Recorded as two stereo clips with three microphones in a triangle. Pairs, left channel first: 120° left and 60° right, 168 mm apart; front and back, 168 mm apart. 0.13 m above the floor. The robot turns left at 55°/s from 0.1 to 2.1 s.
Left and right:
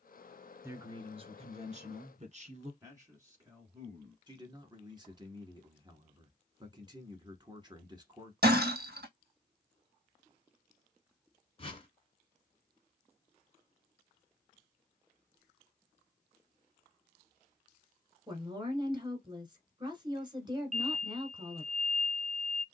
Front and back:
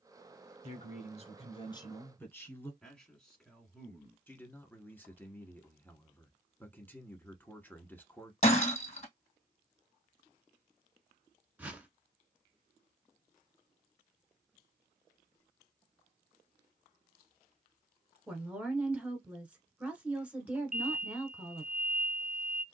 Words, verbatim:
Their greetings were conventional, but she looked... Cassius Calhoun. She did not release it immediately, however, but continued her torture and discord... Forlorn and hopeless, Graciosa dared not now call up.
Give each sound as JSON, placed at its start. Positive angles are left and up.
{"t": 0.6, "sound": "a man speaking", "azimuth_deg": 10, "distance_m": 1.7}
{"t": 2.8, "sound": "a man speaking", "azimuth_deg": -75, "distance_m": 1.5}
{"t": 4.3, "sound": "a man speaking", "azimuth_deg": -60, "distance_m": 1.1}
{"t": 8.4, "sound": "breaking glass", "azimuth_deg": -45, "distance_m": 1.6}
{"t": 11.6, "sound": "a whoosh", "azimuth_deg": 105, "distance_m": 1.0}
{"t": 18.3, "sound": "a woman speaking", "azimuth_deg": -100, "distance_m": 1.3}
{"t": 20.7, "sound": "an explosion", "azimuth_deg": -95, "distance_m": 0.6}